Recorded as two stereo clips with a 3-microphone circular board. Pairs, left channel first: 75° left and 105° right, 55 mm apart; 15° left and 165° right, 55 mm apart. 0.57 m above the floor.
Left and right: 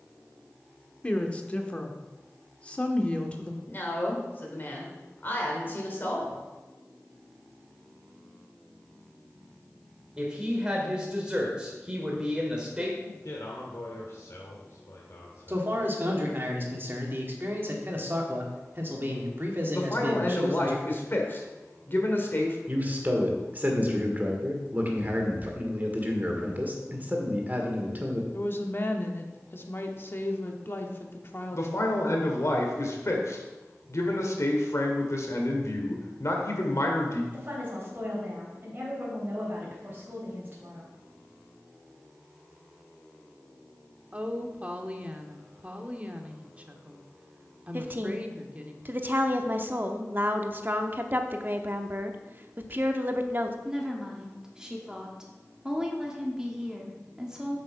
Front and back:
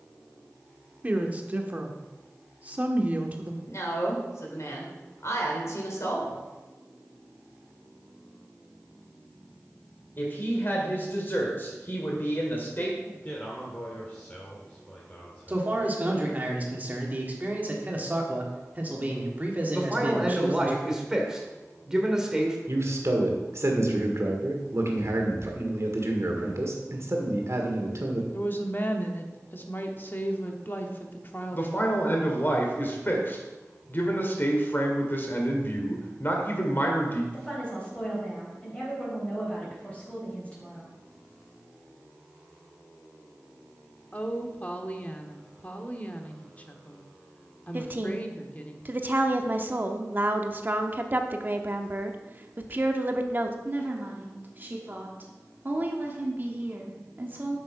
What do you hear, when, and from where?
1.0 s a woman speaking: 135° left, 1.1 m
3.7 s a man speaking: 30° left, 2.5 m
10.2 s a woman speaking: 35° right, 1.6 m
13.0 s a man speaking: 75° left, 1.5 m
15.5 s a man speaking: 125° right, 1.6 m
19.7 s a man speaking: 115° left, 1.8 m
22.7 s a man speaking: 155° right, 1.7 m
28.3 s a woman speaking: 50° left, 1.1 m
31.5 s a man speaking: 60° left, 1.8 m
37.3 s a woman speaking: 55° right, 3.5 m
44.1 s a woman speaking: 45° right, 1.0 m
47.7 s a woman speaking: 135° right, 0.8 m
53.6 s a woman speaking: 175° right, 1.4 m